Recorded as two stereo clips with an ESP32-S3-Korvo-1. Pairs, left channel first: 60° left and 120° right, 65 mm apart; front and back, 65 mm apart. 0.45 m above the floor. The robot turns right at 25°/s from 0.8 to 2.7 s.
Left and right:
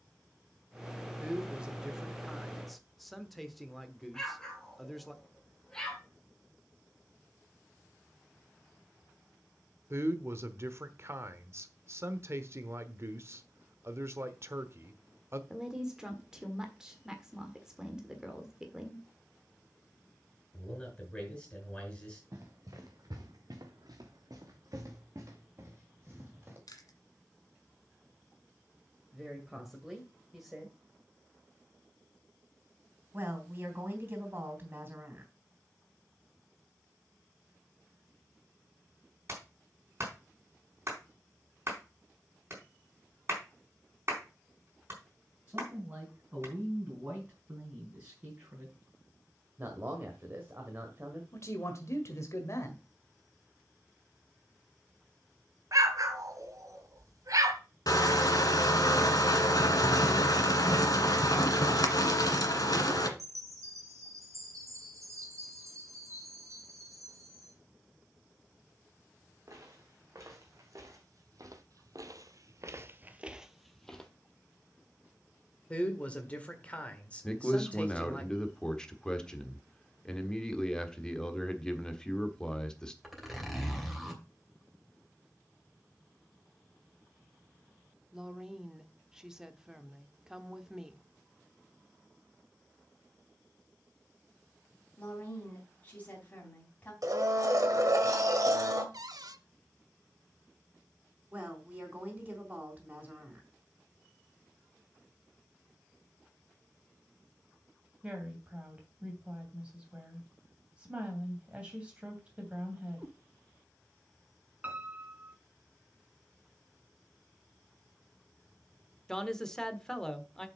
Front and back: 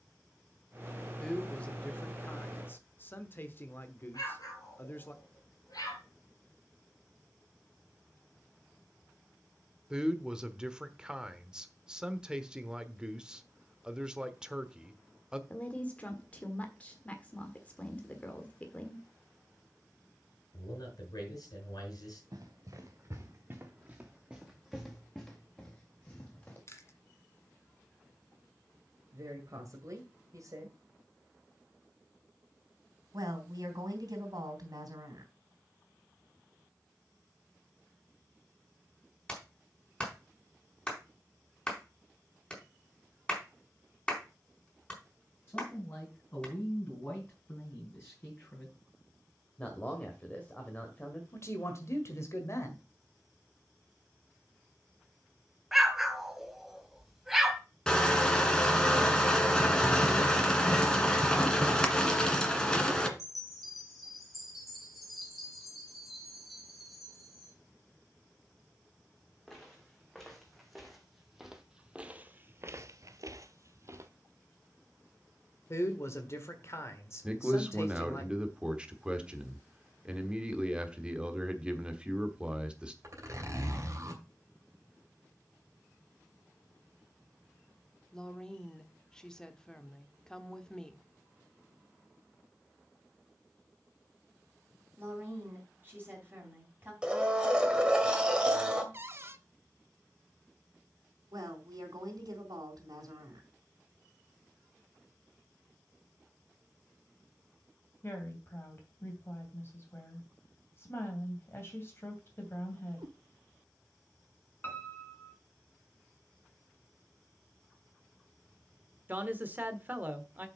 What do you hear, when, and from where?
1.2 s a man speaking: 65° right, 0.9 m; by 5.1 s 30° right, 0.9 m
4.1 s an explosion: 20° right, 2 m
9.9 s a man speaking: 105° right, 1.0 m
15.5 s a woman speaking: 50° right, 1.5 m
20.5 s a man speaking: 15° right, 4.5 m
22.3 s running footsteps: 155° right, 3 m; by 26.6 s 65° right, 4.5 m
26.7 s chewing: 45° left, 1.5 m
29.1 s a woman speaking: 155° left, 1.6 m
33.1 s a woman speaking: 175° right, 3.5 m
39.3 s a clap: 75° right, 4 m
45.5 s a man speaking: 60° right, 3.5 m
49.6 s a man speaking: 70° right, 1.5 m
51.3 s a man speaking: 30° left, 1.7 m
55.7 s an explosion: 95° right, 1.3 m
57.9 s crushing: 80° left, 1.8 m
63.2 s a chime: 90° right, 3.5 m
69.5 s footsteps: 85° right, 2.5 m; by 74.1 s 135° left, 1.2 m
75.7 s a man speaking: straight ahead, 1.6 m
77.2 s a man speaking: 125° left, 1.2 m
83.0 s a zipper: 150° left, 2.5 m
88.1 s a woman speaking: 60° right, 0.8 m
95.0 s a woman speaking: 125° left, 3 m
97.0 s a blender: 105° right, 1.6 m
98.9 s a cupboard door: 130° right, 0.8 m
101.3 s a woman speaking: 175° left, 3.5 m
108.0 s a woman speaking: 50° right, 3 m
113.0 s a cat meowing: 175° left, 3 m
114.6 s a piano: 60° right, 2.5 m
119.1 s a woman speaking: 135° left, 1.2 m